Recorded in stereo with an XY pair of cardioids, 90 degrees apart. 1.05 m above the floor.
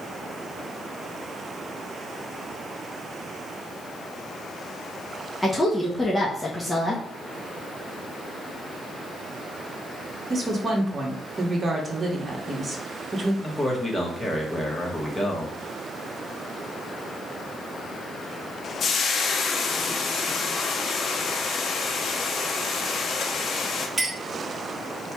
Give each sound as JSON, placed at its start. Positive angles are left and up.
{"t": 5.4, "sound": "a woman speaking", "azimuth_deg": 10, "distance_m": 1.0}
{"t": 10.3, "sound": "a woman speaking", "azimuth_deg": -35, "distance_m": 1.5}
{"t": 13.4, "sound": "a man speaking", "azimuth_deg": 5, "distance_m": 1.7}
{"t": 18.8, "sound": "frying", "azimuth_deg": 60, "distance_m": 0.8}
{"t": 24.0, "sound": "a clink", "azimuth_deg": -20, "distance_m": 2.0}